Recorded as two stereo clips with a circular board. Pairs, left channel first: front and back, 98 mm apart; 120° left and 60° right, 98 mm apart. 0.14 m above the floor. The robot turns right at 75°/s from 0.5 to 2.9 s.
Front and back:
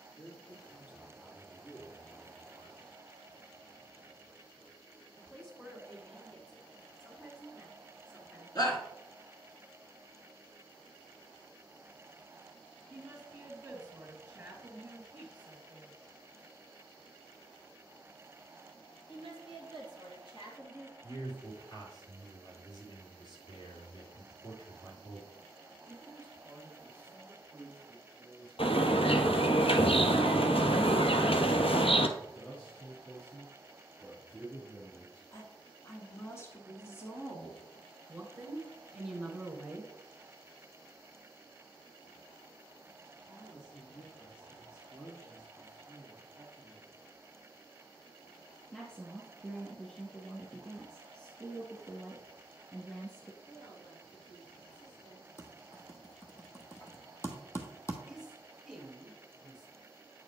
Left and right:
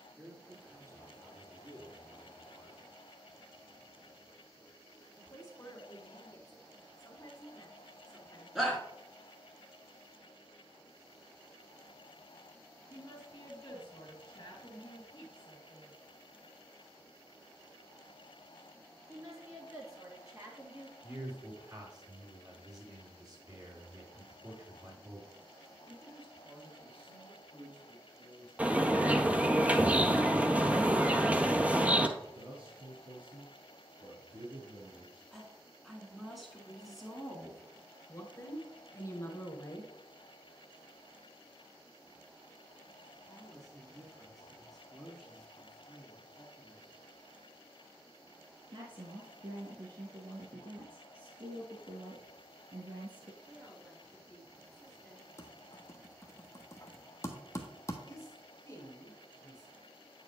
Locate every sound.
0.2 s a man speaking: 140° right, 4 m; by 2.8 s 25° left, 4 m
5.2 s a woman speaking: 75° left, 2.5 m
8.6 s a shout: 25° left, 2 m
12.9 s a woman speaking: 110° left, 2.5 m
19.1 s a woman speaking: 10° right, 2.5 m
21.0 s a man speaking: 20° right, 3 m
25.9 s a man speaking: 70° right, 2.5 m
28.6 s a bird: 15° left, 0.6 m
32.2 s a man speaking: 70° right, 3 m
35.3 s a woman speaking: 30° left, 1.3 m
38.1 s a woman speaking: 110° left, 1.5 m
43.3 s a man speaking: 35° left, 1.3 m
48.7 s a woman speaking: 80° right, 3 m
53.5 s a woman speaking: 30° left, 3 m
55.4 s typing on a keyboard: 60° left, 1.0 m
58.0 s a man speaking: 100° left, 1.9 m